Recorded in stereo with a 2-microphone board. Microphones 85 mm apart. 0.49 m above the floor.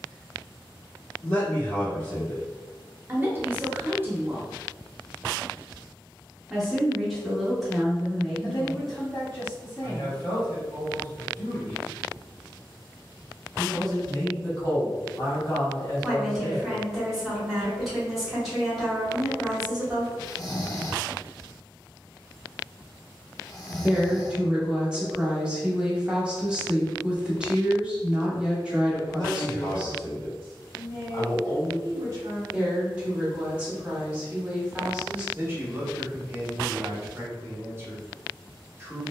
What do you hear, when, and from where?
1.2 s a man speaking: 20° left (ahead or behind), 1.0 m
3.1 s a woman speaking: 25° right (ahead or behind), 0.7 m
6.5 s a woman speaking: centre (ahead or behind), 0.7 m
8.4 s a woman speaking: 30° left (ahead or behind), 1.2 m
9.8 s a man speaking: 45° left (ahead or behind), 1.2 m
13.6 s a man speaking: 45° left (ahead or behind), 1.5 m
16.0 s a woman speaking: centre (ahead or behind), 1.4 m
20.2 s snoring: 45° left (ahead or behind), 0.6 m
23.8 s a woman speaking: 10° right (ahead or behind), 0.7 m
29.1 s a man speaking: 55° left (ahead or behind), 1.4 m
30.7 s a woman speaking: 40° right (ahead or behind), 1.0 m
32.5 s a woman speaking: 15° right (ahead or behind), 1.1 m
35.4 s a man speaking: 30° right (ahead or behind), 0.7 m